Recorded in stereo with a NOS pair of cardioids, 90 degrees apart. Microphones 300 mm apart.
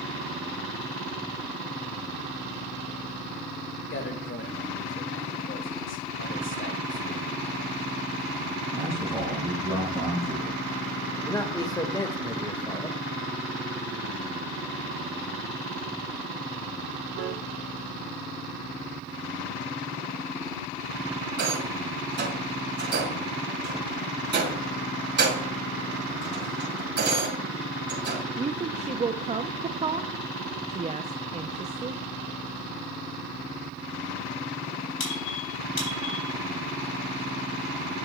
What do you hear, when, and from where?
3.9 s a man speaking: 40° left, 1.9 m
8.7 s a man speaking: 10° right, 5 m
11.2 s a man speaking: 15° left, 1.5 m
17.2 s a piano: 50° right, 0.8 m
21.4 s a rattle: 35° right, 4.5 m
28.4 s a woman speaking: 20° right, 0.5 m
35.0 s a squeak: 40° left, 5.5 m